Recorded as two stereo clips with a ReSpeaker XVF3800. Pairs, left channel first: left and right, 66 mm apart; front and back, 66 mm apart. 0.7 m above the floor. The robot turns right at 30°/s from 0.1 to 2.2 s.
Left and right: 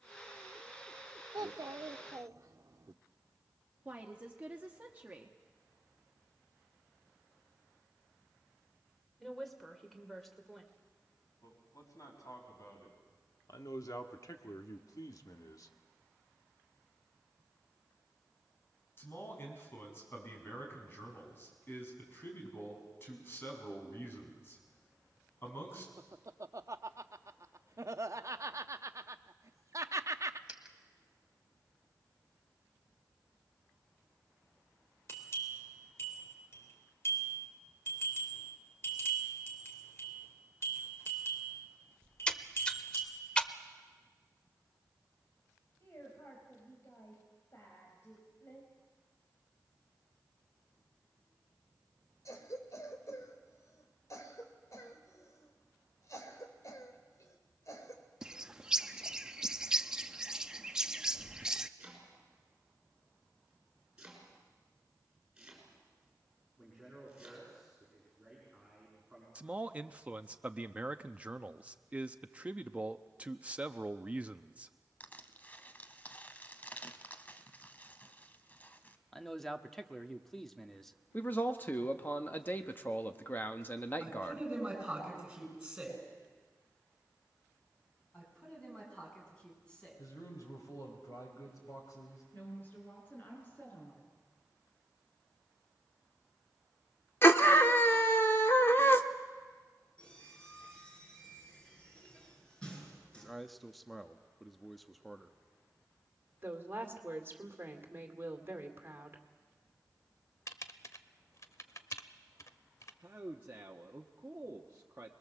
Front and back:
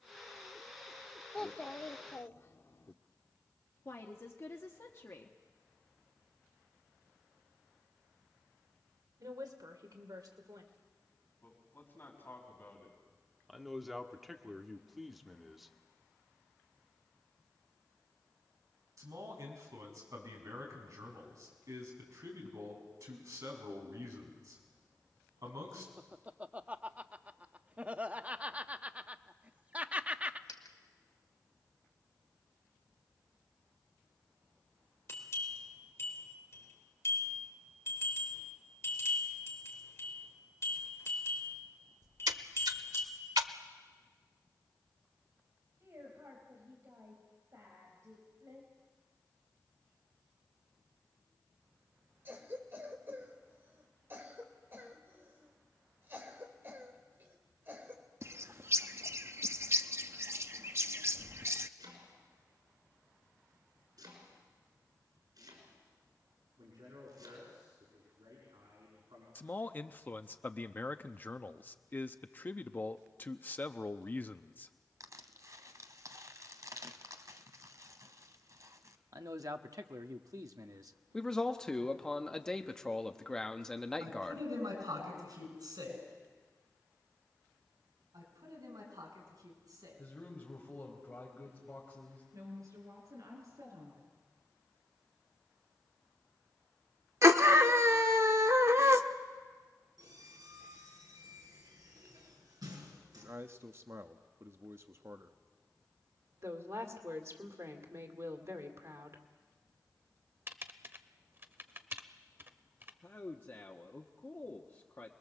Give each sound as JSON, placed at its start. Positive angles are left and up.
{"t": 1.3, "sound": "a child speaking", "azimuth_deg": -80, "distance_m": 0.8}
{"t": 3.9, "sound": "a woman speaking", "azimuth_deg": -30, "distance_m": 1.2}
{"t": 9.2, "sound": "a woman speaking", "azimuth_deg": 180, "distance_m": 3.0}
{"t": 11.4, "sound": "a man speaking", "azimuth_deg": 60, "distance_m": 5.0}
{"t": 13.5, "sound": "a man speaking", "azimuth_deg": 95, "distance_m": 1.6}
{"t": 19.0, "sound": "a man speaking", "azimuth_deg": 145, "distance_m": 5.5}
{"t": 26.0, "sound": "laughter", "azimuth_deg": -115, "distance_m": 0.8}
{"t": 30.5, "sound": "a dropped coin", "azimuth_deg": -15, "distance_m": 2.0}
{"t": 35.1, "sound": "a bell", "azimuth_deg": 45, "distance_m": 3.0}
{"t": 42.0, "sound": "a splash", "azimuth_deg": 165, "distance_m": 0.9}
{"t": 45.8, "sound": "a woman speaking", "azimuth_deg": 135, "distance_m": 4.5}
{"t": 52.2, "sound": "a cough", "azimuth_deg": 125, "distance_m": 3.5}
{"t": 58.2, "sound": "a bird", "azimuth_deg": -165, "distance_m": 0.6}
{"t": 61.8, "sound": "chopping", "azimuth_deg": -170, "distance_m": 6.0}
{"t": 66.6, "sound": "a man speaking", "azimuth_deg": 180, "distance_m": 7.0}
{"t": 69.3, "sound": "a man speaking", "azimuth_deg": -35, "distance_m": 0.7}
{"t": 75.0, "sound": "crushing", "azimuth_deg": 155, "distance_m": 1.1}
{"t": 79.1, "sound": "a man speaking", "azimuth_deg": 175, "distance_m": 1.0}
{"t": 81.1, "sound": "a man speaking", "azimuth_deg": 70, "distance_m": 1.1}
{"t": 84.0, "sound": "a man speaking", "azimuth_deg": -170, "distance_m": 7.0}
{"t": 88.1, "sound": "a man speaking", "azimuth_deg": 165, "distance_m": 7.0}
{"t": 90.0, "sound": "a man speaking", "azimuth_deg": 65, "distance_m": 4.5}
{"t": 92.3, "sound": "a woman speaking", "azimuth_deg": 150, "distance_m": 7.5}
{"t": 97.2, "sound": "a scream", "azimuth_deg": 140, "distance_m": 1.4}
{"t": 100.0, "sound": "a squeak", "azimuth_deg": 165, "distance_m": 4.5}
{"t": 103.2, "sound": "a man speaking", "azimuth_deg": 180, "distance_m": 0.8}
{"t": 106.4, "sound": "a woman speaking", "azimuth_deg": -145, "distance_m": 2.5}
{"t": 110.5, "sound": "typing on a keyboard", "azimuth_deg": 125, "distance_m": 0.8}
{"t": 113.0, "sound": "a man speaking", "azimuth_deg": -40, "distance_m": 1.2}